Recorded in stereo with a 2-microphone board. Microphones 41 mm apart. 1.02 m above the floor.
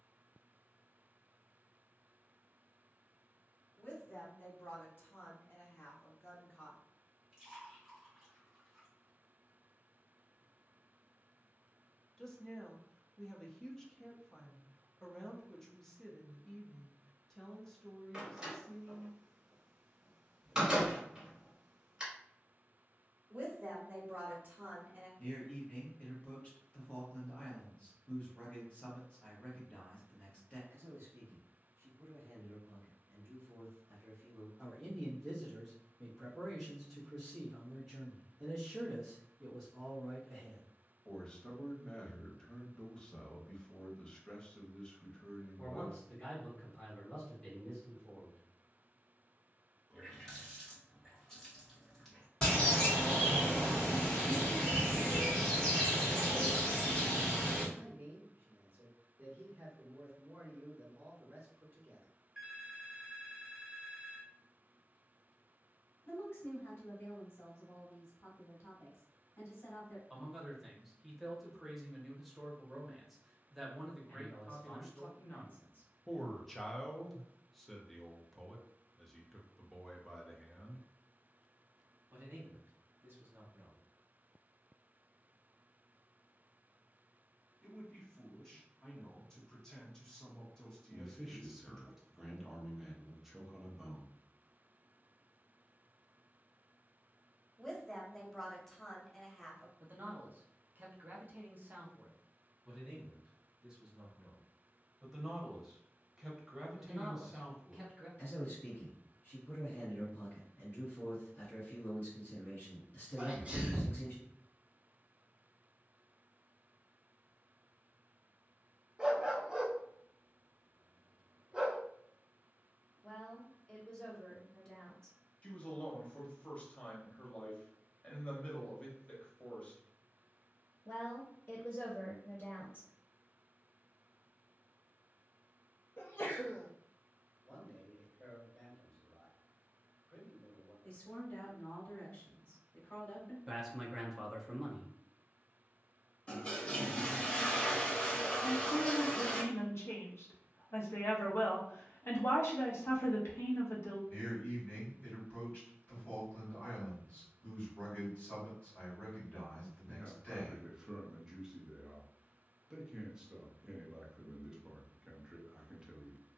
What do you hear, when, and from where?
3.8 s a woman speaking: 40° left (ahead or behind), 1.4 m; by 6.8 s 45° left (ahead or behind), 0.8 m
7.3 s a splash: 15° right (ahead or behind), 1.7 m
12.2 s a woman speaking: 10° left (ahead or behind), 0.6 m
18.1 s a door slam: 15° right (ahead or behind), 1.8 m
23.3 s a woman speaking: 45° right (ahead or behind), 1.1 m
25.2 s a man speaking: 30° left (ahead or behind), 1.2 m
30.7 s a man speaking: 65° right (ahead or behind), 0.9 m
34.6 s a man speaking: 5° left (ahead or behind), 1.0 m
41.0 s a man speaking: 20° left (ahead or behind), 0.7 m
45.6 s a man speaking: 25° left (ahead or behind), 1.5 m
49.9 s a running tap: 10° left (ahead or behind), 1.3 m
52.4 s a bird: 25° left (ahead or behind), 1.3 m
57.8 s a man speaking: 60° right (ahead or behind), 0.9 m
62.4 s a phone ringing: 5° right (ahead or behind), 1.5 m
66.0 s a woman speaking: 65° left (ahead or behind), 1.1 m
70.1 s a man speaking: 5° right (ahead or behind), 0.7 m
74.1 s a man speaking: 40° left (ahead or behind), 1.3 m
76.1 s a man speaking: 5° left (ahead or behind), 0.6 m
82.1 s a man speaking: 60° right (ahead or behind), 1.0 m
87.6 s a man speaking: 15° left (ahead or behind), 1.3 m
90.9 s a man speaking: centre (ahead or behind), 0.8 m
97.6 s a woman speaking: 5° left (ahead or behind), 0.8 m
99.8 s a man speaking: 45° right (ahead or behind), 0.7 m
102.7 s a man speaking: 10° right (ahead or behind), 2.0 m
105.0 s a man speaking: 10° right (ahead or behind), 0.7 m
106.8 s a man speaking: 10° right (ahead or behind), 2.0 m
108.2 s a man speaking: 55° left (ahead or behind), 1.9 m
113.2 s a sneeze: 30° right (ahead or behind), 1.0 m
119.0 s a dog barking: 20° right (ahead or behind), 0.5 m
123.0 s a woman speaking: 15° left (ahead or behind), 0.7 m
125.4 s a man speaking: 30° left (ahead or behind), 0.9 m
130.8 s a woman speaking: 60° left (ahead or behind), 1.5 m
136.0 s a sneeze: 60° left (ahead or behind), 0.8 m
137.4 s a man speaking: 20° left (ahead or behind), 1.0 m
140.8 s a woman speaking: 50° left (ahead or behind), 1.2 m
143.5 s a man speaking: 5° right (ahead or behind), 0.6 m
146.3 s a toilet flushing: 25° left (ahead or behind), 0.8 m
148.4 s a woman speaking: 75° left (ahead or behind), 0.7 m
154.1 s a man speaking: 35° left (ahead or behind), 1.7 m
159.9 s a man speaking: 15° right (ahead or behind), 0.7 m